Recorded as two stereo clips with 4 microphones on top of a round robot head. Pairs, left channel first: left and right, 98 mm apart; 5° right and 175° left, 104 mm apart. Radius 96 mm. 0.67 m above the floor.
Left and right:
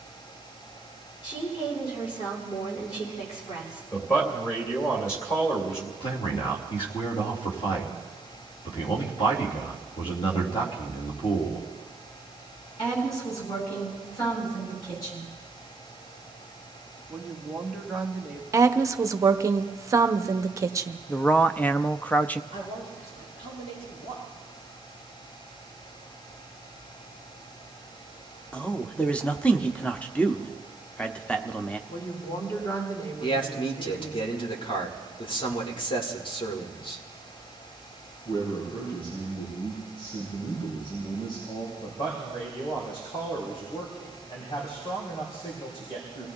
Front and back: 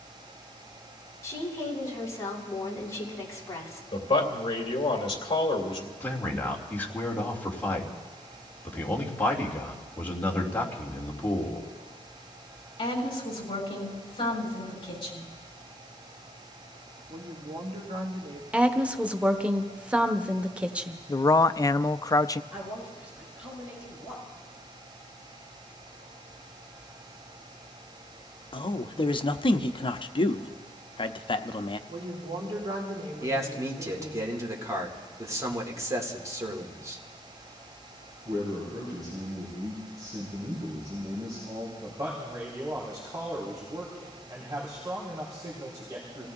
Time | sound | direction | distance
1.2 | a woman speaking | 55° left | 6 m
3.9 | a man speaking | 30° left | 3 m
6.0 | a man speaking | 60° left | 3 m
12.8 | a woman speaking | 35° left | 7 m
17.1 | a woman speaking | straight behind | 1.9 m
18.5 | a woman speaking | 120° right | 1.1 m
21.1 | a man speaking | 25° left | 0.5 m
22.5 | a man speaking | 95° left | 8 m
28.5 | a man speaking | 15° left | 1.0 m
31.9 | a woman speaking | 135° left | 4.5 m
33.2 | a man speaking | 115° left | 2.5 m
38.2 | a man speaking | 120° left | 5 m
41.8 | a man speaking | 120° left | 4.5 m